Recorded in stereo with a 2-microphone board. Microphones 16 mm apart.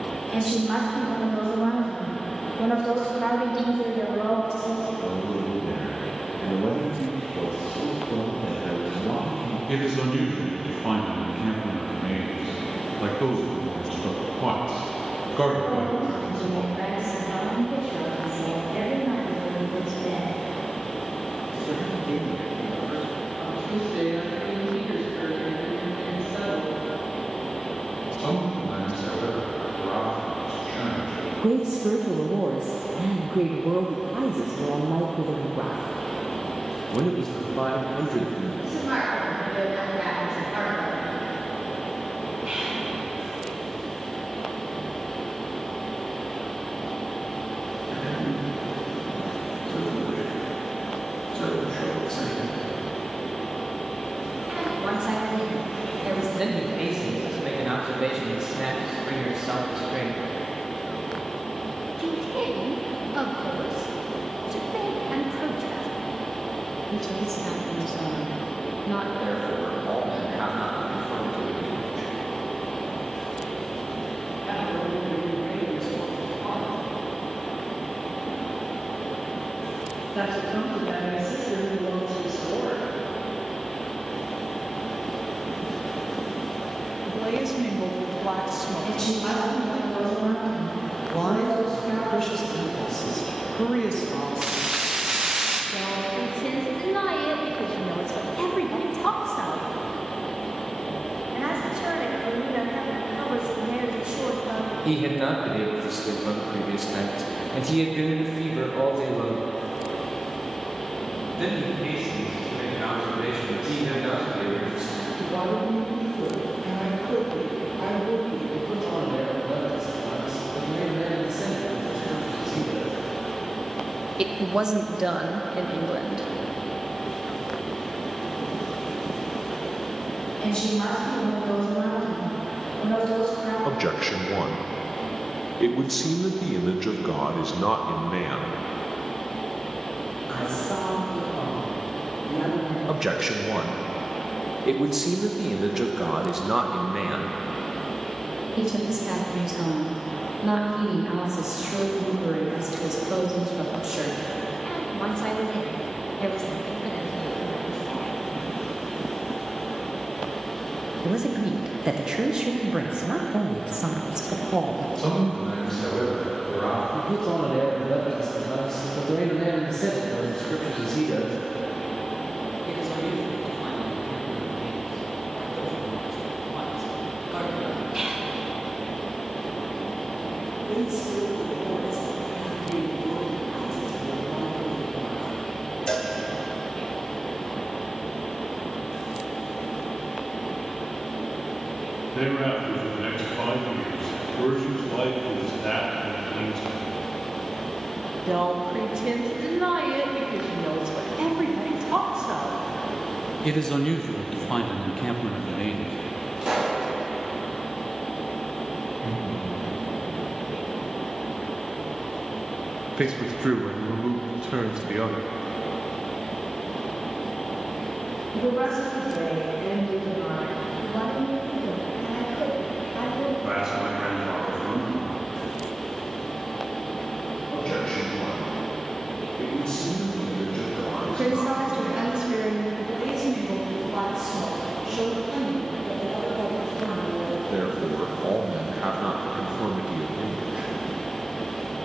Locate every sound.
0.3 s a woman speaking: 5° right (ahead or behind), 1.6 m
5.0 s a man speaking: 25° left (ahead or behind), 1.0 m
9.7 s a man speaking: 5° left (ahead or behind), 1.1 m
15.6 s a woman speaking: 55° right (ahead or behind), 3 m
21.5 s a man speaking: 75° right (ahead or behind), 1.3 m
23.4 s a woman speaking: 75° right (ahead or behind), 2.5 m
28.2 s a man speaking: 30° left (ahead or behind), 1.8 m
31.4 s a woman speaking: 60° right (ahead or behind), 0.6 m
36.9 s a man speaking: 30° left (ahead or behind), 0.8 m
38.6 s a woman speaking: 45° right (ahead or behind), 3 m
42.5 s whispering: 85° right, 1.7 m
47.9 s a man speaking: 50° left (ahead or behind), 2.5 m
54.5 s a woman speaking: 70° right (ahead or behind), 1.8 m
56.4 s a man speaking: 40° right (ahead or behind), 1.1 m
62.0 s a woman speaking: 30° right (ahead or behind), 0.6 m
66.9 s a woman speaking: 20° left (ahead or behind), 1.1 m
69.2 s a man speaking: 35° right (ahead or behind), 1.6 m
74.4 s a man speaking: 35° left (ahead or behind), 2.5 m
80.1 s a woman speaking: 10° right (ahead or behind), 1.2 m
87.1 s a woman speaking: 20° right (ahead or behind), 0.9 m
88.8 s a woman speaking: 30° left (ahead or behind), 2 m
91.1 s a man speaking: 30° left (ahead or behind), 1.2 m
94.4 s keys jangling: 40° right (ahead or behind), 0.5 m
95.7 s a woman speaking: 45° left (ahead or behind), 0.8 m
101.3 s a woman speaking: 75° right (ahead or behind), 1.2 m
104.8 s a man speaking: 5° right (ahead or behind), 1.0 m
111.4 s a man speaking: 45° right (ahead or behind), 2.5 m
113.7 s a man speaking: 75° right (ahead or behind), 2.5 m
115.2 s a woman speaking: 15° right (ahead or behind), 2 m
118.5 s a man speaking: 35° right (ahead or behind), 3 m
124.2 s a woman speaking: 40° right (ahead or behind), 0.6 m
130.4 s a woman speaking: 70° left (ahead or behind), 3 m
133.7 s a man speaking: 10° left (ahead or behind), 0.6 m
140.3 s a man speaking: 60° left (ahead or behind), 2 m
142.9 s a man speaking: 20° right (ahead or behind), 0.8 m
148.6 s a woman speaking: 35° right (ahead or behind), 1.4 m
154.7 s a woman speaking: 45° left (ahead or behind), 0.9 m
161.0 s a man speaking: 45° right (ahead or behind), 0.7 m
165.0 s a man speaking: 25° left (ahead or behind), 2.5 m
166.9 s a man speaking: 40° left (ahead or behind), 1.0 m
172.7 s a man speaking: 10° right (ahead or behind), 1.6 m
177.9 s whispering: 35° right (ahead or behind), 0.7 m
180.7 s a woman speaking: 40° right (ahead or behind), 2.5 m
185.9 s a cowbell: 55° left (ahead or behind), 0.8 m
192.1 s a man speaking: 30° left (ahead or behind), 1.6 m
198.3 s a woman speaking: 50° right (ahead or behind), 0.9 m
203.4 s a man speaking: 40° left (ahead or behind), 0.6 m
206.4 s a pop: 70° right (ahead or behind), 1.8 m
208.8 s laughter: 35° right (ahead or behind), 1.9 m
213.0 s a man speaking: 65° right (ahead or behind), 0.5 m
218.3 s a woman speaking: 45° left (ahead or behind), 1.5 m
220.8 s a woman speaking: 70° left (ahead or behind), 1.0 m
223.4 s a man speaking: 35° right (ahead or behind), 1.9 m
227.5 s a man speaking: 75° left (ahead or behind), 1.4 m
231.2 s a woman speaking: 65° right (ahead or behind), 0.9 m
232.8 s a woman speaking: 30° right (ahead or behind), 1.4 m
237.5 s a man speaking: 70° right (ahead or behind), 0.6 m